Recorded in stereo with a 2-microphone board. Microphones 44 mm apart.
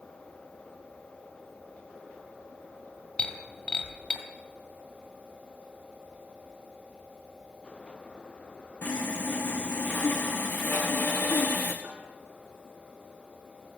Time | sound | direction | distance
3.2 | breaking glass | 30° left (ahead or behind) | 1.9 m
8.8 | sawing | 45° left (ahead or behind) | 1.9 m
11.8 | a snare drum | 25° right (ahead or behind) | 7.5 m